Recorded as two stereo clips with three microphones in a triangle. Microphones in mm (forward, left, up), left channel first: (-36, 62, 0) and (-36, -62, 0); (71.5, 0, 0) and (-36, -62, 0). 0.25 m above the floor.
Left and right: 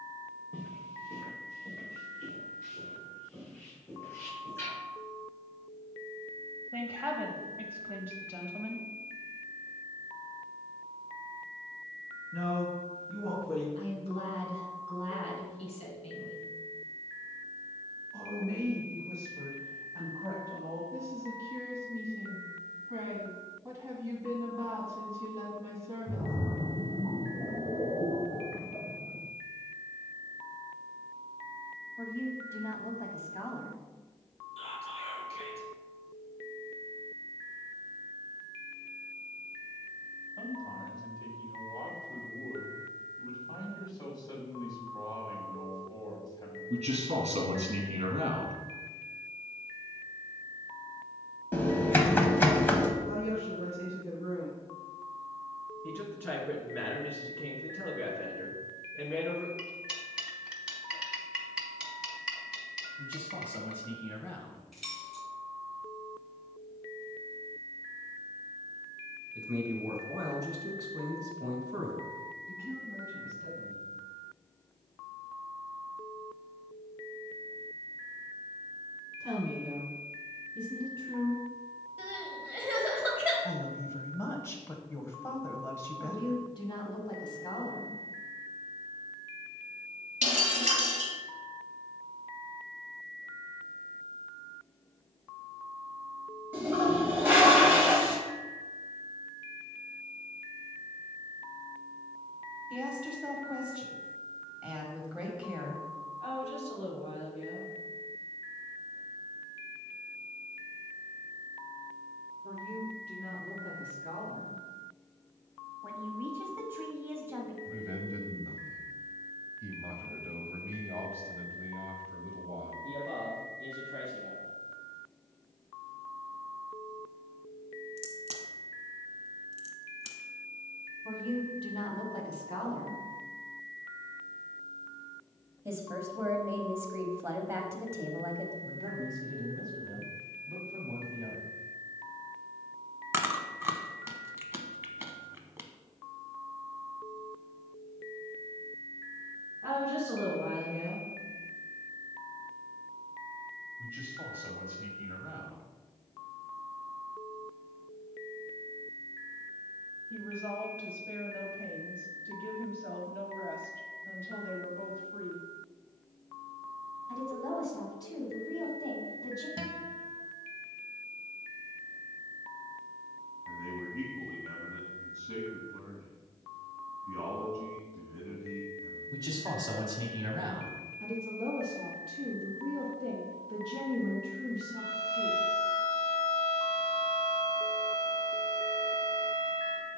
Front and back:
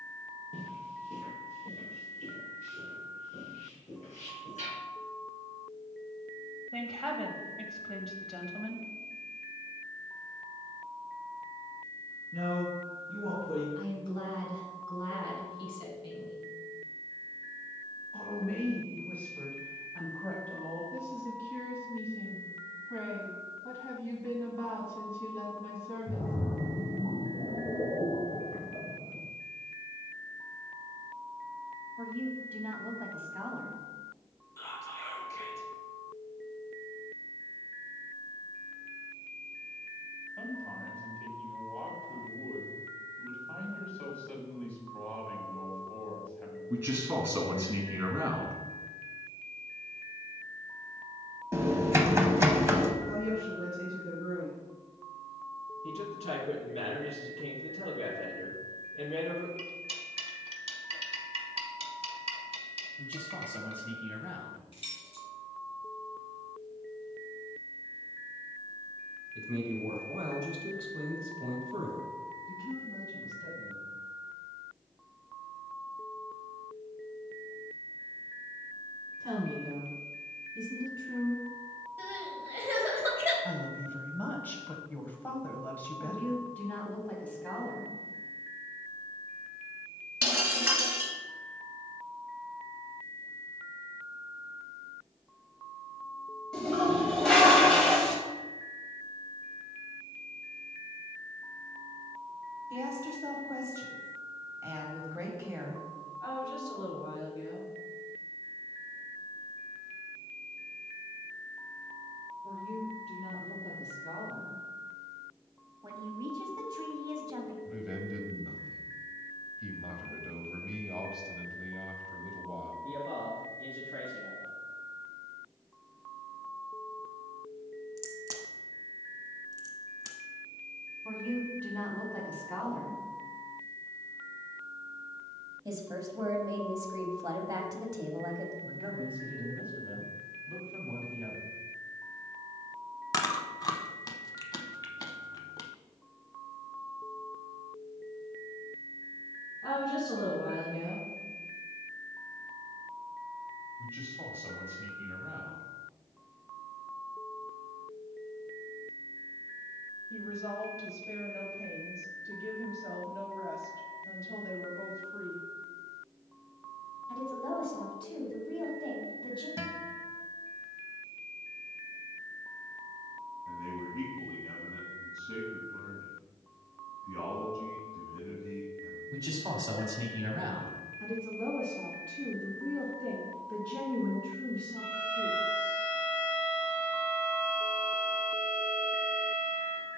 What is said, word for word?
Thank heaven! exclaimed the gentleman. No, you won't, Woody. I am glad, glad, he said faintly. Oh, me, he whispered, and crept on. This is a curious meeting. Pray, what have you been about since you left my service? For you do not look like a scholar. Not you, kid. Sometimes, in taking a walk through the wood, you would find yourself suddenly sprawling on all fours, having... We just saw someone sneaking around. Alyosha went into the room. He took the typewritten matter just as it came from the telegraph editor, and ran over... We just saw someone sneaking around. It may be worthwhile just to explain this point further. You cannot imagine the statement. Tell me, though, isn't it true? I love you very much, but your father loves you better. You do not look like a scholar. She asked herself questions, and with great care... Oh, just a little while ago. For you do not look like a scholar. When he reaches the tree, he is jumping. We've ended nothing. He muttered over me obstinately after a little while. The above is a tracing error. For you do not look like a scholar. His first word made Miss Greene flutter back to the table like a... Montgomery, seated in the midst of them, looked from one to the other. Oh, just a little while ago. We just saw someone sneaking around. He resolved to spare no pains, to give himself no rest, until they were both free. At its lowest self, too, the real thing, the j... And they were equally eminent in sacred learning. Theology, divinity, and... We just saw someone sneaking around. At its lowest self, too, the real thing, the genuine, true, soft gate.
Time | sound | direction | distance
0.5 | footsteps | 15° left | 2.5 m
6.7 | a woman speaking | 55° right | 1.0 m
12.3 | a man speaking | 15° left | 2.5 m
13.8 | a woman speaking | 65° left | 3 m
18.1 | a woman speaking | 40° right | 1.4 m
20.9 | a woman speaking | 30° right | 1.8 m
26.1 | a splash | 5° right | 2.5 m
32.0 | a woman speaking | 145° left | 1.2 m
34.6 | whispering | 90° left | 1.8 m
40.4 | a man speaking | 100° left | 1.8 m
46.7 | a man speaking | 85° right | 1.9 m
51.5 | typing on a keyboard | 155° left | 0.8 m
53.0 | a woman speaking | 60° left | 3 m
55.8 | a man speaking | 20° left | 2.5 m
59.6 | cutlery clinking | 170° right | 1.1 m
63.0 | a man speaking | 70° left | 1.1 m
64.7 | keys jangling | straight ahead | 2 m
69.3 | a man speaking | 140° right | 1.3 m
72.5 | a man speaking | 25° right | 2.5 m
79.2 | a woman speaking | 110° right | 1.8 m
82.0 | crying | 135° right | 1.4 m
83.4 | a woman speaking | 75° left | 1.0 m
86.0 | a woman speaking | 100° left | 1.8 m
90.2 | breaking glass | 80° right | 1.8 m
96.5 | a toilet flushing | 45° right | 1.5 m
102.7 | a woman speaking | 155° right | 1.5 m
106.2 | a woman speaking | 75° left | 2 m
112.4 | a woman speaking | 15° left | 3 m
115.8 | a woman speaking | 145° right | 1.3 m
117.7 | a man speaking | 70° right | 1.1 m
122.8 | a man speaking | 45° right | 1.5 m
128.0 | a crack | 95° right | 0.7 m
131.1 | a woman speaking | 100° left | 1.5 m
135.7 | a woman speaking | 135° right | 1.0 m
138.6 | a man speaking | 85° right | 1.6 m
143.1 | chewing | 25° right | 0.6 m
149.6 | a woman speaking | 15° right | 2.5 m
153.8 | a man speaking | 125° right | 1.4 m
160.1 | a woman speaking | 40° left | 1.3 m
167.1 | a woman speaking | 45° left | 1.9 m
169.6 | a guitar | 90° right | 0.7 m
173.5 | a man speaking | 25° right | 2.5 m
179.1 | a man speaking | 120° right | 1.2 m
181.0 | a woman speaking | 45° right | 1.9 m
184.8 | a violin | 45° right | 1.7 m